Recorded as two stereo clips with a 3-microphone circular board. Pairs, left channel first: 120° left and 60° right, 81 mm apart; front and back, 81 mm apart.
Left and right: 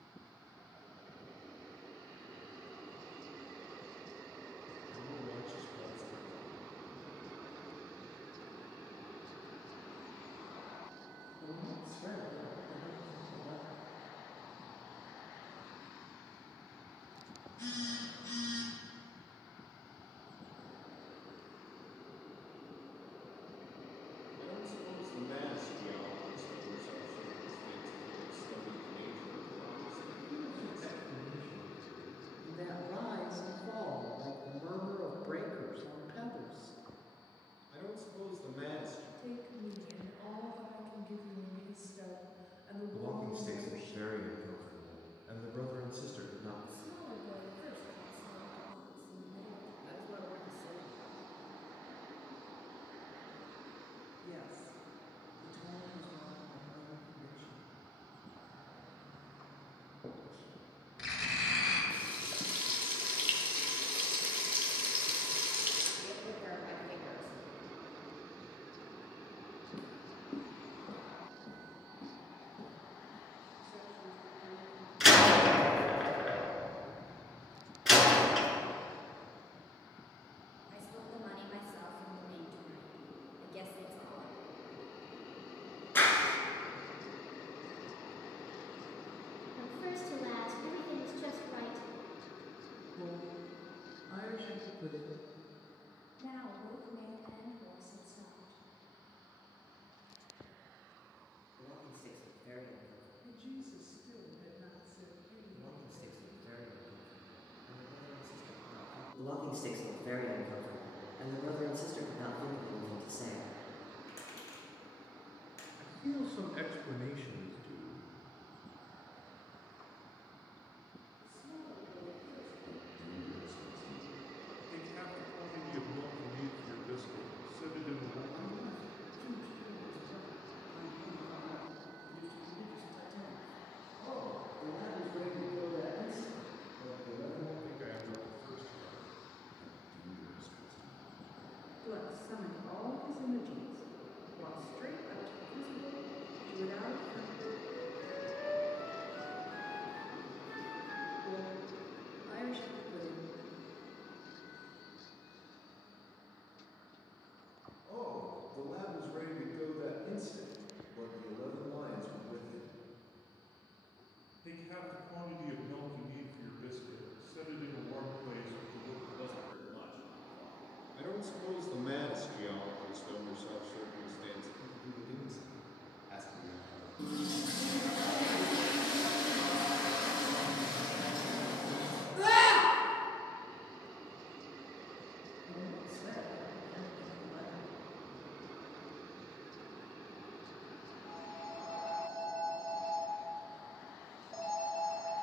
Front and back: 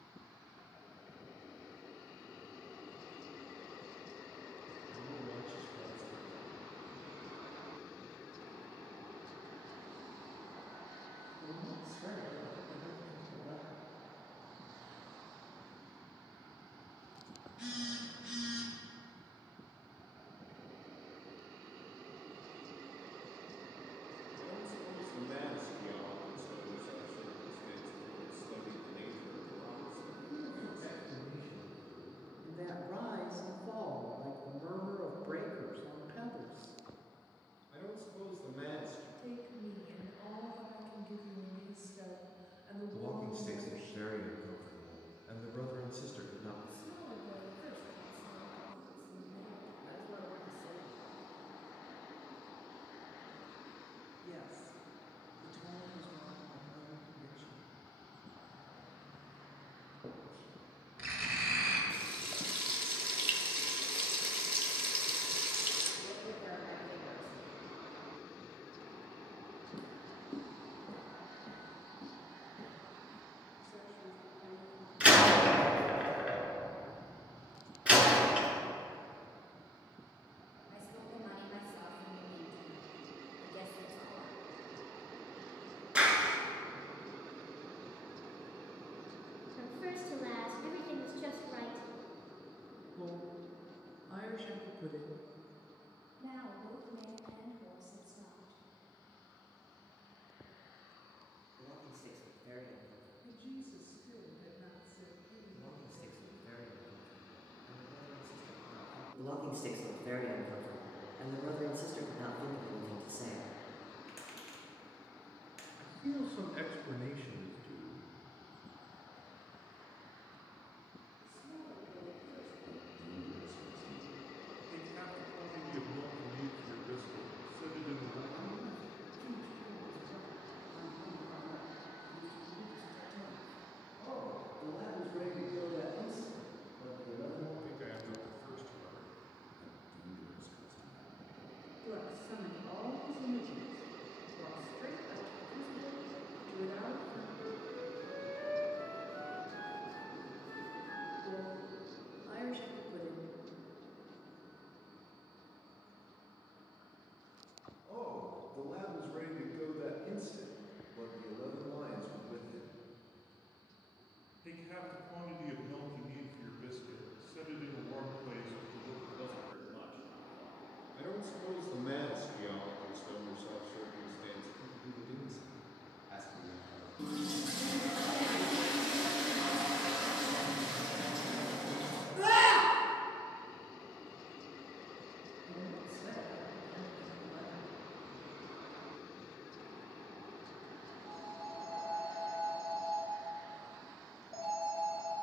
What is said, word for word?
That rise and fall like the murmur of breakers on pebbles. I don't suppose the master. Take me and all that I can give you in his stead, and the, the walking sticks is very uncomfortable, and the brother and sister could not. It's not like the first class pockets in the middle. That is what I want to say. Yes, the tone is wrong on another conviction. Put it. Now, both man and horse had stopped. The walking sticks look very uncomfortable. But Jesus still had not said anything. The walking sticks look very uncomfortable. The walking sticks look very uncomfortable, and the brother and sister could not think of anything to say. I feel some explanation is due. Summoned all his images, walked straight up to the crucible, drew it out from well, Irish had to put in. Oh, the lad was ready to go that instant, but the eleven lions were with him. Take half the quantity of milk you need for your biscuit, set it in a warm place with the wood doesn't hurt much. I don't suppose the mass geologist under such circumstances could do the inside. Ask me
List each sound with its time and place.
4.9 s a man speaking: 125° right, 1.4 m
11.4 s a woman speaking: 165° left, 1.3 m
17.6 s a phone buzzing: 105° left, 1.7 m
24.4 s a man speaking: 125° left, 1.5 m
30.1 s a man speaking: 10° left, 1.6 m
32.4 s a woman speaking: 160° right, 1.4 m
37.7 s a man speaking: 45° left, 1.7 m
39.2 s a woman speaking: 150° right, 1.9 m
42.9 s a man speaking: 40° right, 1.1 m
46.6 s a woman speaking: 40° right, 1.2 m
49.8 s a man speaking: 30° left, 1.4 m
54.2 s a woman speaking: 100° left, 1.4 m
58.4 s writing: 140° right, 1.7 m
61.9 s frying: 120° right, 1.1 m
66.0 s a woman speaking: 35° left, 2.5 m
69.7 s footsteps: 15° left, 0.9 m; by 73.2 s 95° left, 3 m
73.6 s a woman speaking: 90° left, 1.8 m
75.0 s a door slam: 140° right, 1.2 m
80.7 s a woman speaking: 35° left, 1.8 m
86.0 s a clap: 125° left, 0.9 m
89.6 s a woman speaking: 115° left, 1.4 m
93.0 s a woman speaking: 80° right, 1.6 m
96.2 s a woman speaking: 165° left, 2 m
101.6 s a man speaking: 175° left, 1.6 m
103.2 s a woman speaking: 5° left, 1.4 m
105.5 s a man speaking: 60° right, 1.1 m
109.2 s a man speaking: 160° left, 1.6 m
114.1 s tapping: 95° left, 2 m
115.8 s a man speaking: 130° right, 1.2 m
121.2 s a woman speaking: 175° left, 1.6 m
122.6 s a man speaking: 145° right, 2.5 m
124.7 s a man speaking: 160° right, 1.2 m
128.3 s a man speaking: 160° left, 2 m
134.0 s a man speaking: 85° left, 2 m
137.6 s a man speaking: 70° right, 1.1 m
139.6 s a man speaking: 175° right, 1.2 m
141.8 s a woman speaking: 155° right, 1.7 m
147.4 s a flute: straight ahead, 1.7 m
151.2 s a woman speaking: 165° right, 1.3 m
157.8 s a man speaking: 115° left, 2 m
164.4 s a man speaking: 100° left, 1.5 m
169.0 s a man speaking: 130° left, 1.6 m
170.9 s a man speaking: 45° left, 1.2 m
174.6 s a man speaking: 145° right, 2 m
177.0 s a toilet flushing: 95° left, 1.3 m
182.2 s a scream: 155° right, 1.7 m
185.5 s a woman speaking: 170° left, 1.1 m
191.0 s a phone ringing: 35° left, 1.7 m